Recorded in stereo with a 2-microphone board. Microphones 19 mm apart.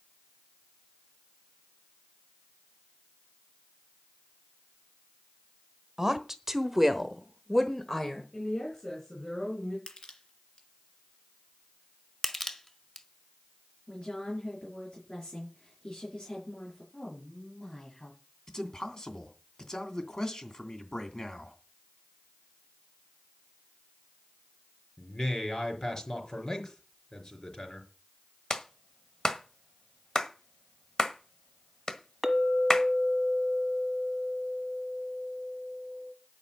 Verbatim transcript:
Ought to will. Wooden iron. In the excess of their own... When John heard the words of blessing, he shook his head mournfully. Oh my, how... It's impossible. It's out of the question for me to break now. Nay, I pass not for length, answered the tenor.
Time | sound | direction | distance
6.0 | a woman speaking | 30° right (ahead or behind) | 1.2 m
8.3 | a woman speaking | 30° left (ahead or behind) | 4.5 m
9.9 | crushing | 60° left (ahead or behind) | 2.5 m
12.2 | crushing | 20° left (ahead or behind) | 1.4 m
13.9 | a woman speaking | 50° left (ahead or behind) | 5.5 m
16.9 | a woman speaking | 30° left (ahead or behind) | 7 m
18.5 | a man speaking | 40° left (ahead or behind) | 2.5 m
25.0 | a man speaking | 45° left (ahead or behind) | 4.5 m
28.5 | a clap | 40° left (ahead or behind) | 1.6 m
32.2 | a clink | 15° right (ahead or behind) | 1.2 m